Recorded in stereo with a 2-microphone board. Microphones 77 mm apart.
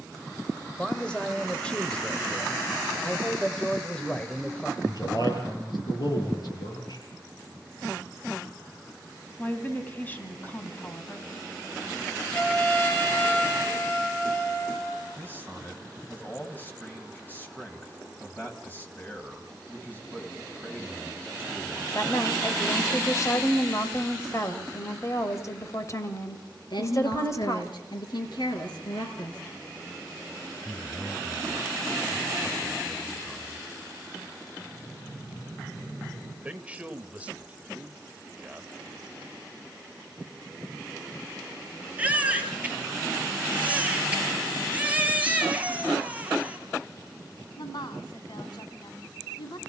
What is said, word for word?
Fond as I am of cheese, therefore, I hold that George was right in the thought. July comes, the lilies emerge. My vindication will come, however. This sonnet, with all the strange strength of that despair, which is but crazy. That night, as the young troop were shouting and romping and frolicking as they always did before turning in, then he stood upon his cot and became careless and reckless. Think she'll listen to you? He asked. Mamma, said Belle, jumping up, you must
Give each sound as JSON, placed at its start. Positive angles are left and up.
{"t": 0.8, "sound": "a man speaking", "side_deg": 15, "distance_m": 1.6}
{"t": 4.8, "sound": "a man speaking", "side_deg": 60, "distance_m": 8.5}
{"t": 9.4, "sound": "a woman speaking", "side_deg": 25, "distance_m": 2.5}
{"t": 12.3, "sound": "a trumpet", "side_deg": 20, "distance_m": 8.0}
{"t": 15.2, "sound": "a man speaking", "side_deg": 25, "distance_m": 2.5}
{"t": 21.9, "sound": "a woman speaking", "side_deg": 40, "distance_m": 1.8}
{"t": 26.7, "sound": "a woman speaking", "side_deg": 75, "distance_m": 5.0}
{"t": 30.6, "sound": "a man speaking", "side_deg": 10, "distance_m": 3.0}
{"t": 34.6, "sound": "breathing", "side_deg": 35, "distance_m": 7.0}
{"t": 36.4, "sound": "a man speaking", "side_deg": -20, "distance_m": 1.2}
{"t": 42.0, "sound": "a baby crying", "side_deg": -20, "distance_m": 2.0}
{"t": 47.6, "sound": "a woman speaking", "side_deg": 65, "distance_m": 2.5}